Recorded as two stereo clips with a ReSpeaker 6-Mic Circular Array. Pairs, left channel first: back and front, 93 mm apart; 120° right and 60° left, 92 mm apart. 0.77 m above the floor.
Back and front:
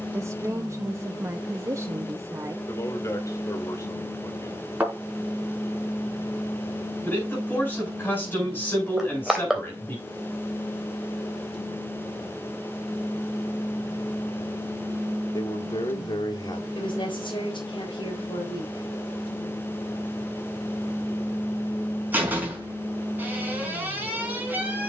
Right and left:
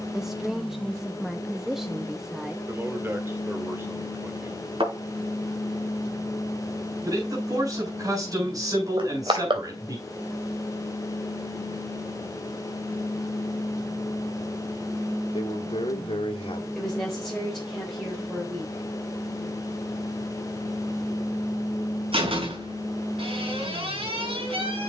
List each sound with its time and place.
0.1 s a woman speaking: 25° right, 0.8 m
2.7 s a man speaking: 125° left, 2 m
4.8 s a thud: 75° left, 5 m
7.0 s a man speaking: 110° left, 7 m
9.0 s crushing: 85° left, 3 m
15.3 s a man speaking: 145° right, 1.9 m
16.7 s a woman speaking: 150° left, 3.5 m
22.1 s a door slam: 70° left, 4.5 m